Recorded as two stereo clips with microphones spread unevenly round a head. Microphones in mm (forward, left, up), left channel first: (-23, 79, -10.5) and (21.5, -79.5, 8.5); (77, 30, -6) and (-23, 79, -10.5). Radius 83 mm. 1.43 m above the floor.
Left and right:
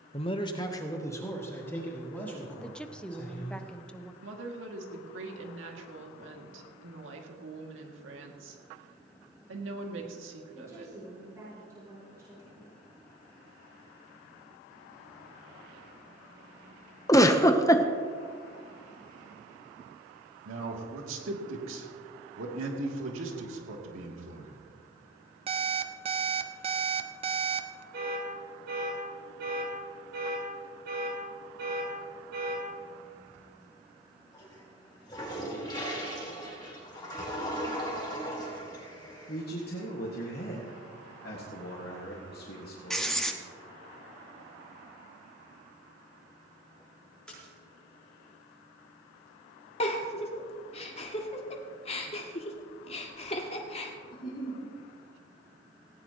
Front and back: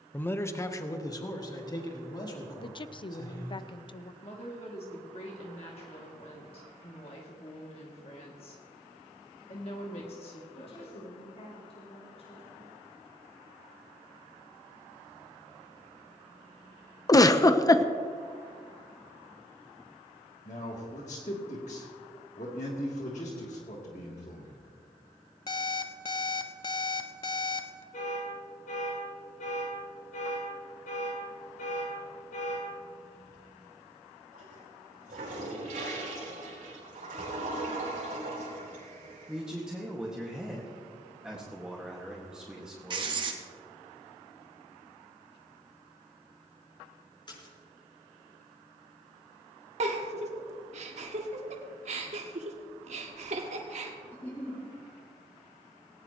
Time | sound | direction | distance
0.1 | a man speaking | 50° left | 0.9 m
2.6 | a woman speaking | 20° left | 0.8 m
4.2 | a woman speaking | 80° right | 2.5 m
10.5 | a woman speaking | straight ahead | 6 m
17.1 | a giggle | 35° left | 0.8 m
20.4 | a man speaking | 70° right | 3 m
25.5 | an alarm clock | 50° right | 1.0 m
27.9 | an alarm | 45° right | 5 m
33.1 | a toilet flushing | 175° left | 4 m
39.3 | a man speaking | 70° left | 1.8 m
42.9 | writing | 160° right | 1.1 m
47.3 | a splash | 20° left | 6.5 m
49.8 | a giggle | 160° left | 1.5 m
54.1 | a giggle | 50° left | 6 m